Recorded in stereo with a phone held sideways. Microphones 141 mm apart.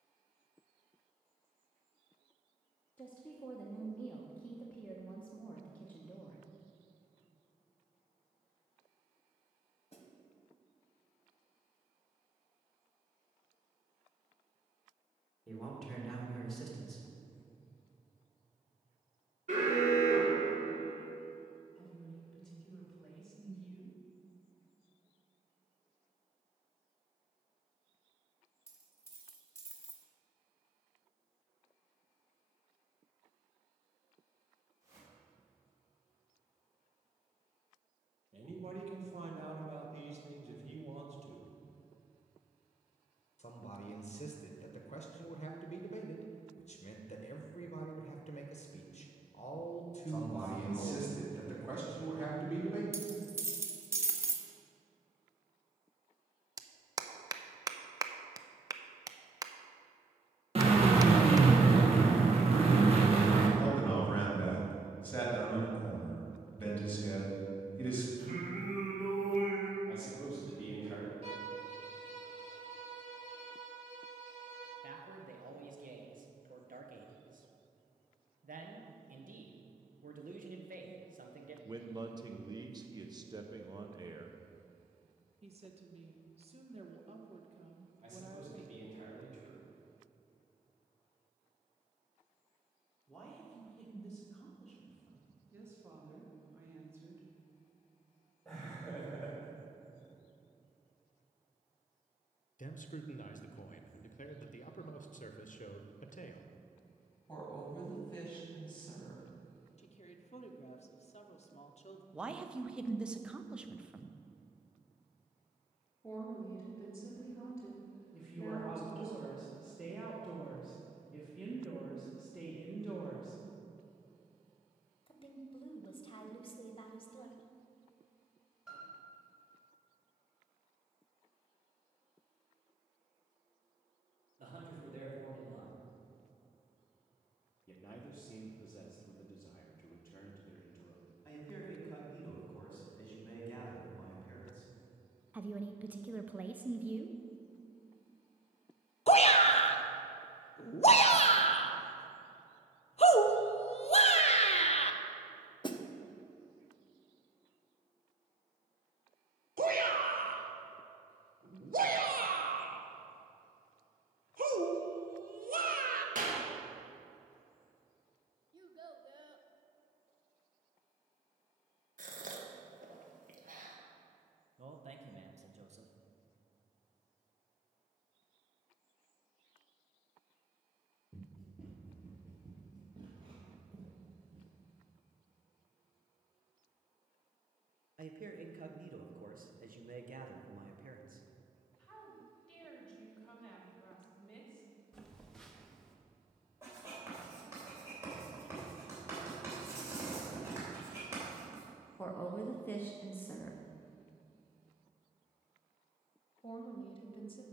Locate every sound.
3.0 s a woman speaking: 10° left (ahead or behind), 1.0 m
9.9 s a snare drum: 40° left (ahead or behind), 1.2 m
15.5 s a man speaking: centre (ahead or behind), 2.5 m
19.5 s an alarm: 55° right (ahead or behind), 4 m
21.8 s a woman speaking: 5° left (ahead or behind), 3.5 m
28.7 s a dropped coin: 15° left (ahead or behind), 1.2 m
34.8 s a whoosh: 20° right (ahead or behind), 3 m
38.3 s a man speaking: 50° right (ahead or behind), 1.6 m
43.4 s a man speaking: 50° left (ahead or behind), 0.8 m
50.1 s a man speaking: 15° right (ahead or behind), 3 m
52.9 s a dropped coin: 20° right (ahead or behind), 0.8 m
56.6 s a clap: 25° right (ahead or behind), 0.5 m
60.5 s a drill: 45° right (ahead or behind), 1.6 m
63.6 s a man speaking: 10° left (ahead or behind), 3 m
68.2 s singing: 60° right (ahead or behind), 3 m
69.9 s a man speaking: 15° right (ahead or behind), 2.5 m
71.2 s a violin: 45° right (ahead or behind), 2.5 m
74.8 s a man speaking: 65° right (ahead or behind), 1.3 m
81.7 s a man speaking: 30° right (ahead or behind), 0.9 m
85.4 s a woman speaking: 45° right (ahead or behind), 1.1 m
88.0 s a man speaking: 55° right (ahead or behind), 3 m
93.1 s a man speaking: 5° left (ahead or behind), 1.4 m
95.5 s a woman speaking: 15° right (ahead or behind), 1.3 m
98.5 s laughter: 5° left (ahead or behind), 2.5 m
102.6 s a man speaking: 60° left (ahead or behind), 0.7 m
107.3 s a woman speaking: 10° left (ahead or behind), 2 m
109.8 s a woman speaking: 50° left (ahead or behind), 0.7 m
112.1 s a man speaking: 5° right (ahead or behind), 0.7 m
116.0 s a woman speaking: 20° left (ahead or behind), 3.5 m
118.1 s a woman speaking: centre (ahead or behind), 1.4 m
125.1 s a woman speaking: 35° left (ahead or behind), 1.1 m
128.7 s a piano: 5° right (ahead or behind), 3.5 m
134.4 s a man speaking: 65° right (ahead or behind), 3 m
137.7 s a man speaking: 20° left (ahead or behind), 0.9 m
141.2 s a man speaking: 10° left (ahead or behind), 3 m
145.3 s a woman speaking: 10° right (ahead or behind), 0.5 m
149.1 s a shout: 45° left (ahead or behind), 0.7 m
155.6 s a snare drum: 30° left (ahead or behind), 0.6 m
159.6 s a shout: 80° right, 1.0 m
166.2 s a clap: 65° right (ahead or behind), 1.5 m
168.5 s a child speaking: 30° right (ahead or behind), 0.6 m
172.0 s a gasp: 65° right (ahead or behind), 1.1 m
174.6 s a man speaking: 50° right (ahead or behind), 0.8 m
181.1 s running footsteps: 5° left (ahead or behind), 2 m; by 184.5 s 50° right (ahead or behind), 3.5 m
188.0 s a man speaking: 70° right (ahead or behind), 1.0 m
191.8 s a woman speaking: 5° left (ahead or behind), 2.5 m
194.9 s a phone buzzing: 5° left (ahead or behind), 1.0 m
196.6 s writing: 20° right (ahead or behind), 3 m
202.0 s a woman speaking: 15° left (ahead or behind), 0.7 m
206.4 s a woman speaking: 40° left (ahead or behind), 1.3 m